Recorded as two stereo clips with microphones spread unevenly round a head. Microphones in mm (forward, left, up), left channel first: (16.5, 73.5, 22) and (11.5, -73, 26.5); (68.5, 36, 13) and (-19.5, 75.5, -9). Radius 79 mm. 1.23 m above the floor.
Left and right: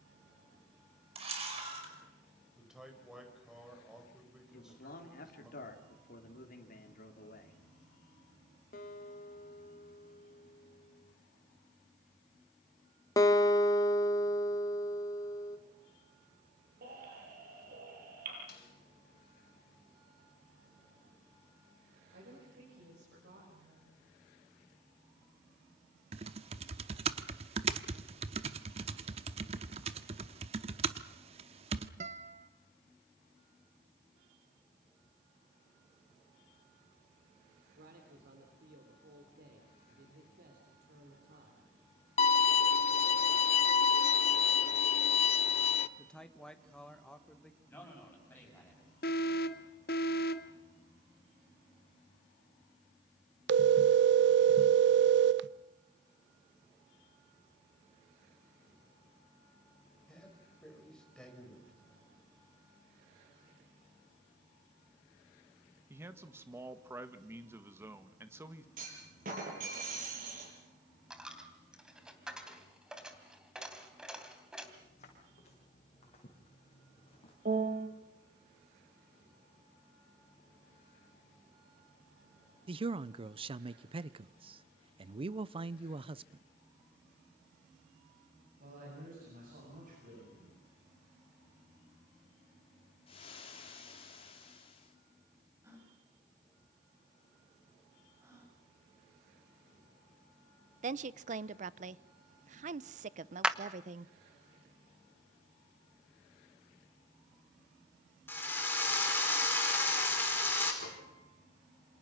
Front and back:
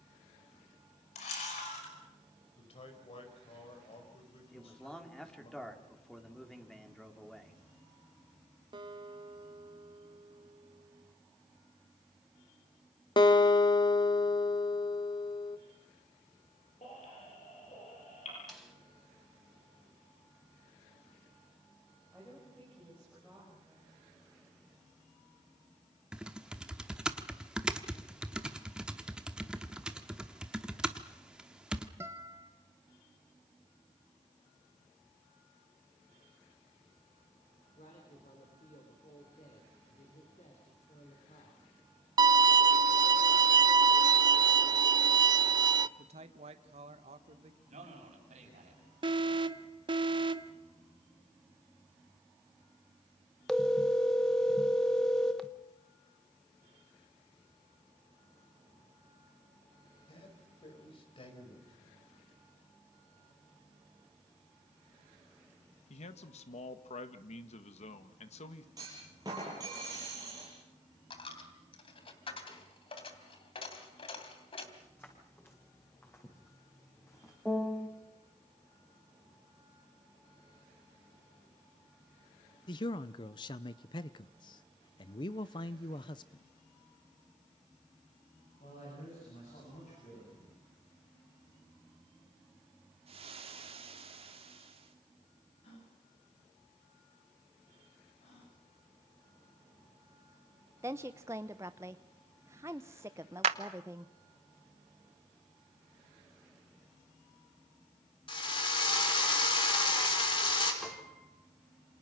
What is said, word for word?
The tight white car awkwardly... It was long after dark before the moving van drove away. White collar awkwardly? No, no, no, that ain't happening. Ted Barry's dangling. He had some small private means of his own, and so he... The Huron girls shall make your petticoats, and we will find you a husband. While I nursed him, I saw Montreal. Then she exclaimed abruptly, I'm sick of most everything.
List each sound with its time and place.
1.1 s a camera shutter: 40° right, 5.5 m
2.6 s a man speaking: 5° right, 5 m
4.5 s a man speaking: 60° left, 3.5 m
8.7 s a guitar: 125° left, 2 m
13.2 s a guitar: 20° left, 1.4 m
16.8 s a baby crying: 70° right, 9.5 m
18.5 s a snare drum: 65° left, 5 m
22.1 s a woman speaking: 110° right, 7 m
26.1 s typing on a keyboard: 105° right, 0.8 m
32.0 s a guitar: 135° right, 1.4 m
37.8 s a man speaking: 70° right, 3 m
42.2 s a violin: 115° left, 0.8 m
46.0 s a man speaking: 170° left, 1.3 m
47.7 s a man speaking: 165° left, 7 m
49.0 s an alarm: 120° left, 1.2 m
53.5 s a phone ringing: 110° right, 0.6 m
60.1 s a man speaking: straight ahead, 5.5 m
65.9 s a man speaking: 20° right, 1.7 m
68.8 s a clunk: 135° right, 6 m
71.1 s a dropped coin: 10° right, 3 m
74.8 s footsteps: 45° left, 7.5 m; by 77.3 s 30° left, 8 m
77.5 s a piano: 100° right, 1.5 m
82.7 s a man speaking: 65° right, 0.7 m
88.6 s a man speaking: 60° right, 8.5 m
93.1 s frying: 145° left, 3 m
95.6 s a gasp: 20° right, 7.5 m
100.8 s a woman speaking: 135° right, 0.6 m
103.4 s a clap: 175° right, 1.0 m
108.3 s a drill: 10° left, 5 m
110.8 s a piano: 65° left, 4.5 m